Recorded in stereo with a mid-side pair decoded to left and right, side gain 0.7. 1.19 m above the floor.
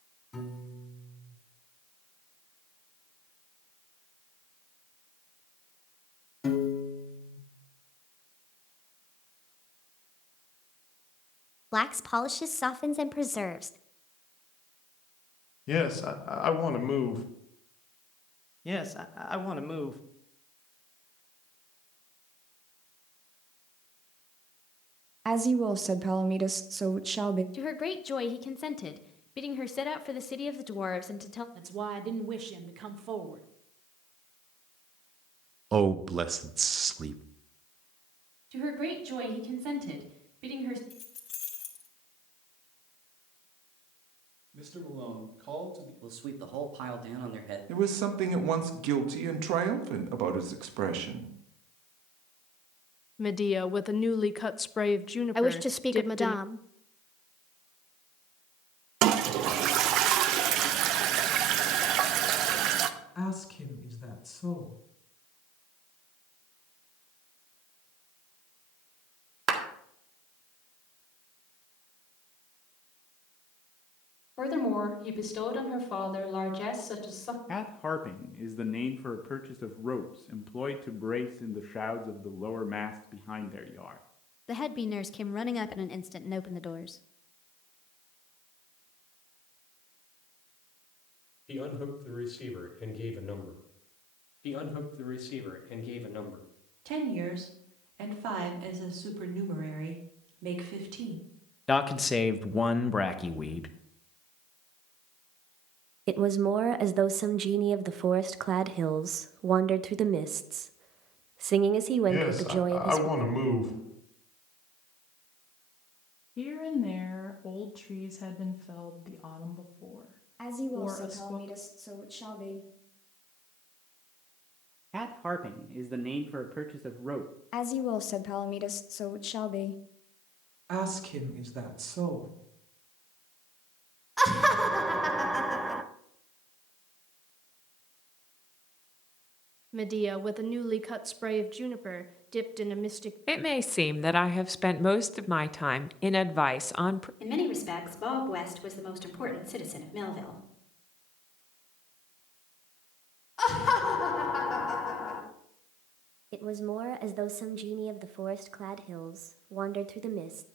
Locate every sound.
0.3 s a piano: 25° left, 4 m
6.4 s a piano: 25° left, 2 m
11.7 s a woman speaking: 15° left, 0.5 m
15.7 s a man speaking: 45° left, 1.4 m
18.6 s a man speaking: 10° left, 1.1 m
25.2 s a woman speaking: 25° right, 0.7 m
27.5 s a woman speaking: 30° left, 1.0 m
31.6 s a woman speaking: 50° right, 1.4 m
35.7 s a man speaking: 30° right, 0.8 m
38.5 s a woman speaking: 65° right, 3 m
40.9 s keys jangling: 50° left, 2.5 m
44.5 s a man speaking: 50° right, 2.5 m
46.0 s a man speaking: 65° right, 1.6 m
47.7 s a woman speaking: 65° right, 1.4 m
53.2 s a woman speaking: 25° left, 0.5 m
55.4 s a woman speaking: 5° left, 0.5 m
59.0 s a toilet flushing: 55° right, 0.6 m
63.1 s a woman speaking: 20° left, 3.5 m
69.5 s a clap: 45° right, 1.8 m
74.4 s a woman speaking: 40° left, 3 m
77.5 s a man speaking: 25° left, 0.7 m
84.5 s a woman speaking: 30° left, 0.7 m
91.5 s a man speaking: 25° left, 3.5 m
94.4 s a man speaking: 65° left, 1.9 m
96.8 s a woman speaking: 65° right, 2.5 m
101.7 s a man speaking: 20° left, 1.0 m
106.1 s a woman speaking: 45° right, 0.7 m
112.1 s a man speaking: 20° left, 3.5 m
116.4 s a woman speaking: 35° left, 1.1 m
120.4 s a woman speaking: straight ahead, 1.8 m
124.9 s a man speaking: 15° right, 0.7 m
127.5 s a woman speaking: 50° left, 0.8 m
130.7 s a woman speaking: 50° right, 1.8 m
134.2 s laughter: 5° right, 0.9 m
139.7 s a woman speaking: 25° right, 0.9 m
143.3 s a woman speaking: 10° left, 0.5 m
147.2 s a woman speaking: 35° left, 3 m
153.4 s laughter: 30° left, 3 m
156.3 s a woman speaking: 55° right, 0.9 m